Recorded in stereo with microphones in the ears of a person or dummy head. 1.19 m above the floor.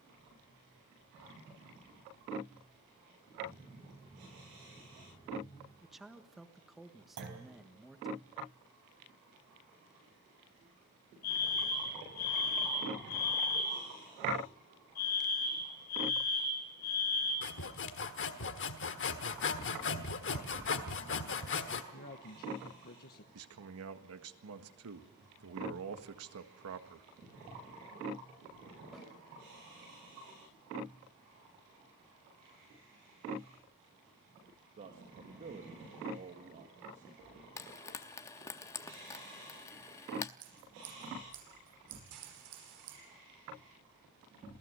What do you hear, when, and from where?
3.5 s footsteps: 15° right (ahead or behind), 3.5 m; by 5.7 s 5° left (ahead or behind), 6 m
5.8 s a man speaking: centre (ahead or behind), 1.5 m
7.2 s a clunk: 65° right (ahead or behind), 4 m
11.2 s a fire alarm: 45° left (ahead or behind), 7.5 m
17.4 s sawing: 60° left (ahead or behind), 1.3 m
21.9 s a man speaking: 50° left (ahead or behind), 1.1 m
23.4 s a man speaking: 75° right (ahead or behind), 1.7 m
28.9 s a snare drum: centre (ahead or behind), 5.5 m
34.8 s a man speaking: 35° right (ahead or behind), 1.5 m
37.6 s frying: 15° left (ahead or behind), 0.7 m
40.4 s scissors: 70° right (ahead or behind), 8.5 m
42.1 s frying: 65° right (ahead or behind), 4 m